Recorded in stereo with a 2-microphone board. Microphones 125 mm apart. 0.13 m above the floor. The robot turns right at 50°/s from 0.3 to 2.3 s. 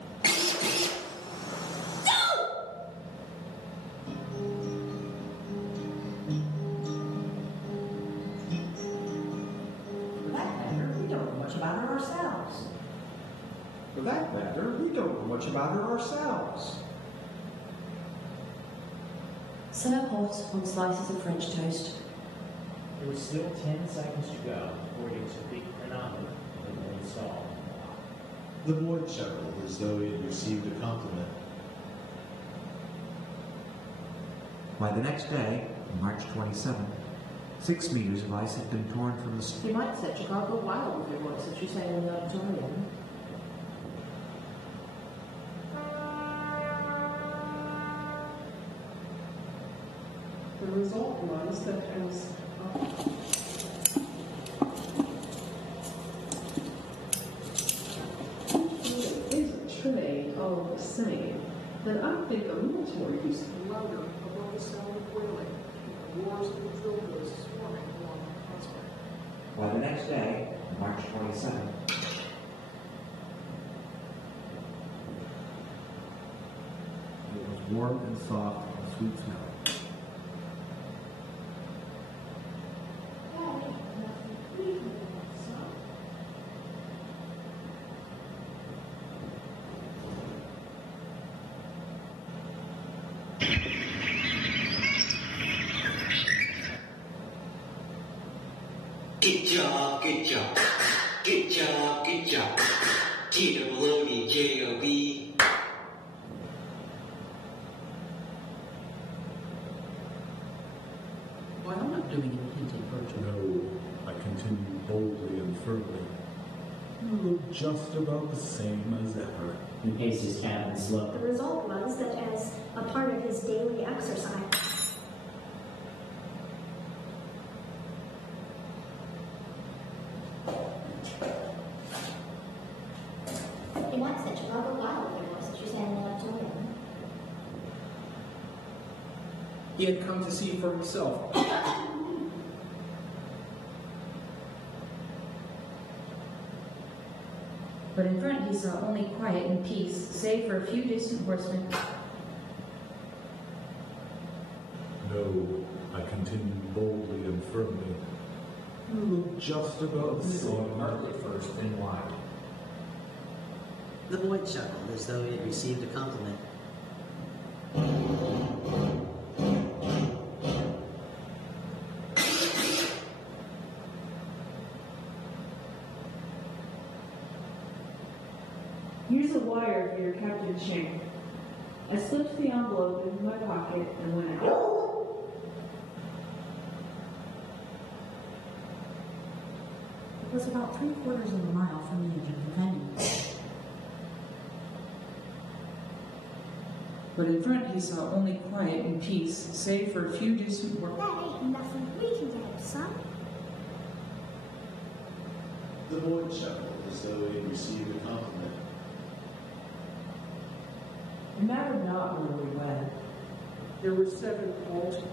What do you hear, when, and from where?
0.2 s a drill: 115° right, 1.6 m; by 1.0 s 80° right, 1.6 m
2.0 s a shout: 30° left (ahead or behind), 3 m; by 2.5 s 40° left (ahead or behind), 3 m
4.1 s a guitar: 30° left (ahead or behind), 4 m
10.2 s a man speaking: 55° left (ahead or behind), 3.5 m
14.0 s a man speaking: 45° left (ahead or behind), 2.5 m
19.7 s a woman speaking: 5° left (ahead or behind), 2 m
23.0 s a man speaking: centre (ahead or behind), 3 m
28.6 s a man speaking: 10° right (ahead or behind), 4 m
34.8 s a man speaking: 25° right (ahead or behind), 1.3 m
39.6 s a woman speaking: 20° left (ahead or behind), 1.2 m
45.7 s a trumpet: 70° left (ahead or behind), 4.5 m
50.6 s a woman speaking: 25° left (ahead or behind), 1.7 m
52.8 s scissors: 5° right (ahead or behind), 0.8 m
58.5 s a woman speaking: 40° left (ahead or behind), 1.9 m
63.5 s a woman speaking: 10° left (ahead or behind), 1.7 m
69.6 s a man speaking: 65° left (ahead or behind), 4 m
71.9 s a dropped coin: 75° left (ahead or behind), 2.0 m
77.3 s a man speaking: 15° right (ahead or behind), 1.4 m
79.7 s a snare drum: 15° left (ahead or behind), 0.7 m
83.3 s a woman speaking: 55° left (ahead or behind), 3 m
89.6 s a cupboard door: 65° left (ahead or behind), 3 m
93.4 s a bird: 10° right (ahead or behind), 0.5 m
99.2 s singing: 15° left (ahead or behind), 2.5 m
105.4 s a clap: 15° right (ahead or behind), 1.1 m
111.6 s a woman speaking: 5° right (ahead or behind), 1.3 m
113.2 s a man speaking: 5° right (ahead or behind), 1.4 m
119.8 s a man speaking: 45° left (ahead or behind), 2 m
121.1 s a woman speaking: 10° right (ahead or behind), 1.4 m
124.5 s cutlery clinking: 20° right (ahead or behind), 0.9 m
130.1 s footsteps: 40° left (ahead or behind), 4.5 m; by 133.8 s 5° right (ahead or behind), 3.5 m
133.9 s a woman speaking: 50° left (ahead or behind), 3.5 m
139.8 s a man speaking: 30° left (ahead or behind), 1.7 m
141.3 s a cough: 5° right (ahead or behind), 3.5 m
148.0 s a woman speaking: 10° right (ahead or behind), 1.5 m
151.7 s a splash: 10° right (ahead or behind), 4.5 m
155.0 s a man speaking: 10° left (ahead or behind), 1.9 m
159.9 s a man speaking: 40° left (ahead or behind), 3 m
164.1 s a man speaking: 5° left (ahead or behind), 1.1 m
167.7 s a drill: 65° left (ahead or behind), 4.5 m
172.2 s a drill: 35° left (ahead or behind), 2 m
179.1 s a woman speaking: 50° left (ahead or behind), 1.9 m
184.4 s a dog barking: 70° left (ahead or behind), 4 m
190.2 s a woman speaking: 20° right (ahead or behind), 1.1 m
193.0 s breathing: 75° left (ahead or behind), 2 m
197.2 s a woman speaking: 30° left (ahead or behind), 1.6 m
201.0 s a woman speaking: 20° left (ahead or behind), 1.2 m
205.9 s a man speaking: 70° left (ahead or behind), 4.5 m
211.4 s a woman speaking: 55° left (ahead or behind), 3.5 m
213.8 s a woman speaking: 20° left (ahead or behind), 1.5 m